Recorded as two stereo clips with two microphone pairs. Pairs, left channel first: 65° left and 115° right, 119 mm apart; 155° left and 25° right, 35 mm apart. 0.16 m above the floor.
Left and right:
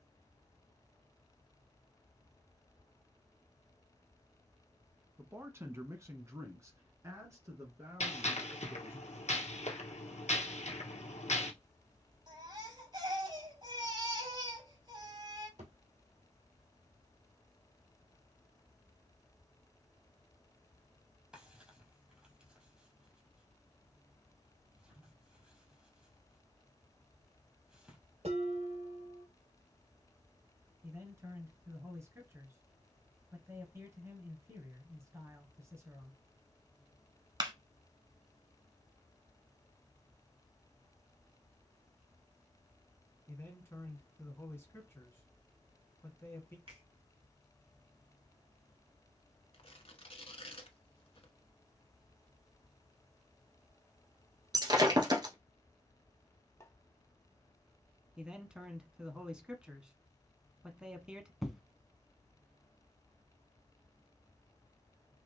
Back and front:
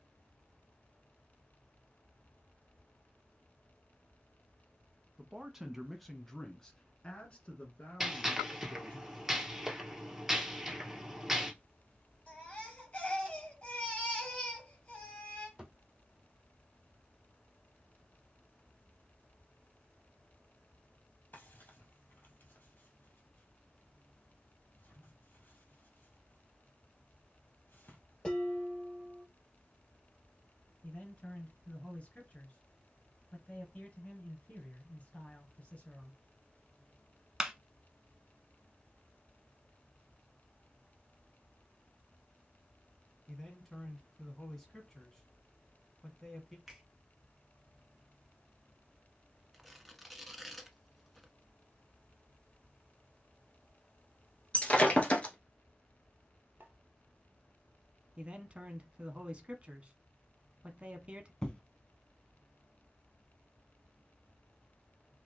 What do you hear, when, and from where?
5.2 s a man speaking: 70° right, 1.1 m; by 9.0 s straight behind, 2 m
8.0 s a gunshot: 55° left, 1.1 m
12.3 s a baby crying: 160° right, 3 m
15.6 s a thud: 100° right, 2 m
21.3 s a drawer: 165° left, 1.8 m
28.2 s dishes clattering: 140° right, 2.5 m
30.8 s a man speaking: 175° right, 2.5 m
37.4 s a clap: 95° right, 1.1 m
43.3 s a man speaking: 90° left, 1.7 m
46.7 s a finger snap: 120° right, 1.9 m
49.5 s tearing paper: 65° left, 1.0 m
54.5 s breaking glass: 160° right, 1.5 m
56.6 s a pop: straight ahead, 1.1 m
58.2 s a man speaking: 40° right, 1.2 m
61.4 s an explosion: 165° left, 1.2 m